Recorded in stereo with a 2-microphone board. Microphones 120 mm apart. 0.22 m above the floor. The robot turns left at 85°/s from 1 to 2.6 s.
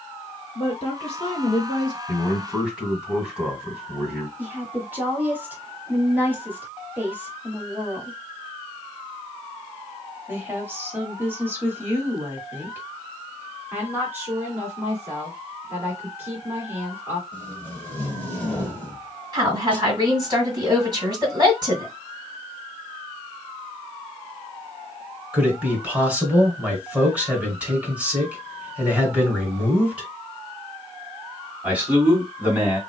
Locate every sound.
0.6 s a woman speaking: 115° left, 2.0 m; by 2.0 s 30° left, 2.0 m
2.1 s a man speaking: 35° left, 2.5 m; by 4.3 s 5° right, 2.5 m
4.4 s a woman speaking: 15° right (ahead or behind), 1.5 m
10.3 s a woman speaking: 15° right (ahead or behind), 1.5 m
13.7 s a woman speaking: 15° right (ahead or behind), 2.0 m
17.3 s tape being pulled: 15° left (ahead or behind), 1.4 m
19.3 s a woman speaking: 30° right (ahead or behind), 2.5 m
25.3 s a man speaking: 10° right (ahead or behind), 2 m
31.6 s a man speaking: 10° right (ahead or behind), 1.7 m